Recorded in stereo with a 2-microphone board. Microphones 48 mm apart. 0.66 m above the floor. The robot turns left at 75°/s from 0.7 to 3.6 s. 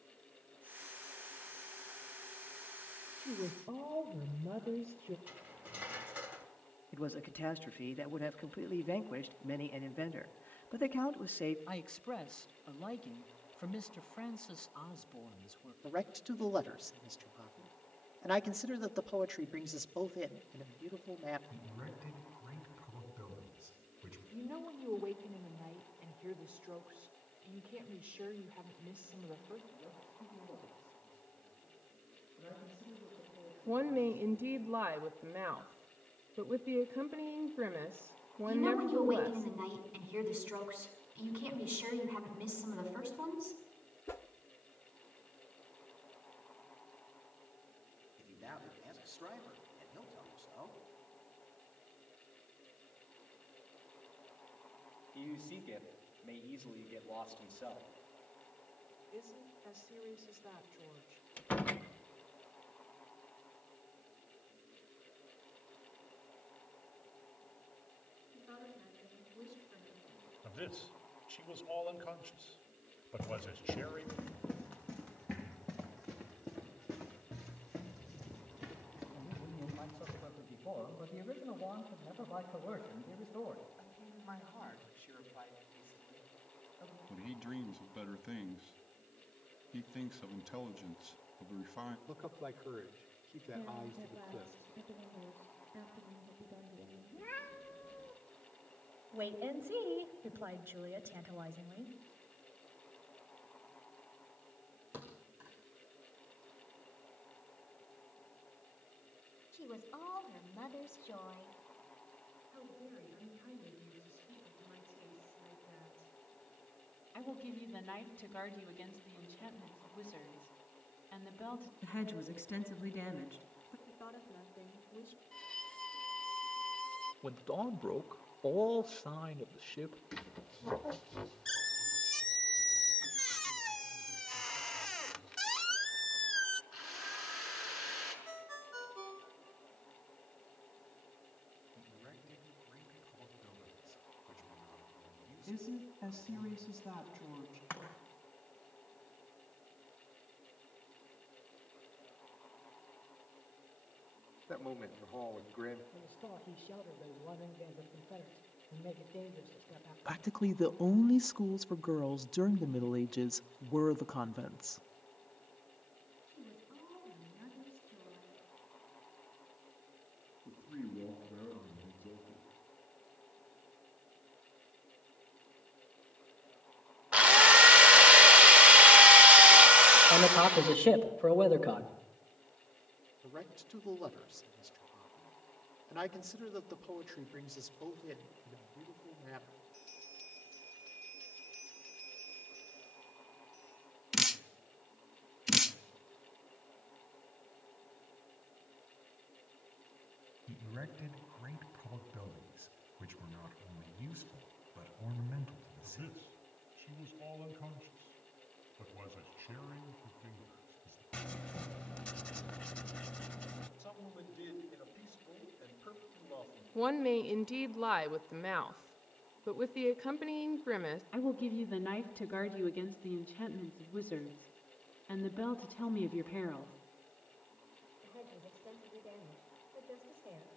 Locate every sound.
3.2 s a woman speaking: 35° right, 2 m; by 5.2 s 65° right, 2 m
5.3 s cutlery clinking: 30° right (ahead or behind), 2.5 m
6.9 s a man speaking: 45° left (ahead or behind), 1.0 m
11.7 s a man speaking: 20° left (ahead or behind), 0.9 m
15.8 s a man speaking: 5° right (ahead or behind), 1.1 m
21.5 s a man speaking: 25° right (ahead or behind), 7.5 m
24.3 s a woman speaking: 25° right (ahead or behind), 2 m
29.7 s a man speaking: 15° left (ahead or behind), 8.5 m
33.7 s a woman speaking: 50° right (ahead or behind), 0.7 m
38.5 s a woman speaking: 30° right (ahead or behind), 7 m
44.1 s a whoosh: 65° left (ahead or behind), 0.7 m
48.2 s a man speaking: 5° right (ahead or behind), 5 m
55.1 s a man speaking: 25° left (ahead or behind), 4.5 m
59.1 s a woman speaking: 20° right (ahead or behind), 3 m
61.4 s a door slam: 30° left (ahead or behind), 1.2 m
68.3 s a woman speaking: 20° right (ahead or behind), 9 m
70.4 s a man speaking: 30° left (ahead or behind), 1.5 m
73.2 s footsteps: 45° left (ahead or behind), 3.5 m; by 80.2 s 20° right (ahead or behind), 7.5 m
79.2 s a man speaking: 10° left (ahead or behind), 3 m
83.8 s a man speaking: 35° left (ahead or behind), 4.5 m
87.1 s a man speaking: 5° right (ahead or behind), 1.1 m
92.1 s a man speaking: 20° right (ahead or behind), 1.6 m
93.5 s a woman speaking: 55° right (ahead or behind), 4 m
97.1 s a cat meowing: 35° left (ahead or behind), 1.7 m
99.1 s a woman speaking: 50° right (ahead or behind), 1.9 m
104.9 s a thud: 35° right (ahead or behind), 4.5 m
109.5 s a woman speaking: 60° left (ahead or behind), 1.9 m
112.5 s a woman speaking: 35° right (ahead or behind), 9.5 m
117.1 s a woman speaking: 35° left (ahead or behind), 3.5 m
121.8 s a woman speaking: 55° left (ahead or behind), 3.5 m
123.9 s a woman speaking: 55° left (ahead or behind), 1.7 m
125.3 s a violin: 15° left (ahead or behind), 0.8 m
127.2 s a man speaking: 15° left (ahead or behind), 0.7 m
130.1 s a squeak: 15° left (ahead or behind), 0.5 m
136.7 s a drill: 5° right (ahead or behind), 6.5 m
138.2 s a ringtone: 20° right (ahead or behind), 3.5 m
141.8 s a man speaking: centre (ahead or behind), 4.5 m
145.5 s a woman speaking: 15° left (ahead or behind), 4 m
147.7 s chopping: 40° left (ahead or behind), 5 m
154.5 s a man speaking: 30° left (ahead or behind), 1.3 m
155.9 s a man speaking: 35° left (ahead or behind), 2 m
160.1 s a woman speaking: 5° left (ahead or behind), 0.5 m
166.3 s a woman speaking: 40° right (ahead or behind), 7.5 m
170.4 s a man speaking: 40° left (ahead or behind), 9 m
177.1 s a drill: 20° right (ahead or behind), 1.2 m
180.1 s a man speaking: 25° left (ahead or behind), 2.5 m
183.2 s a man speaking: 5° right (ahead or behind), 1.5 m
189.7 s a bell: 5° left (ahead or behind), 8.5 m
194.1 s dripping: centre (ahead or behind), 0.6 m
200.5 s a man speaking: 45° right (ahead or behind), 3.5 m
205.8 s a man speaking: 45° right (ahead or behind), 3.5 m
211.1 s writing: 30° left (ahead or behind), 0.9 m
213.8 s a man speaking: 50° left (ahead or behind), 2.5 m
216.8 s a woman speaking: 5° right (ahead or behind), 0.6 m
221.1 s a woman speaking: 35° left (ahead or behind), 1.5 m
228.0 s a woman speaking: 40° right (ahead or behind), 2.5 m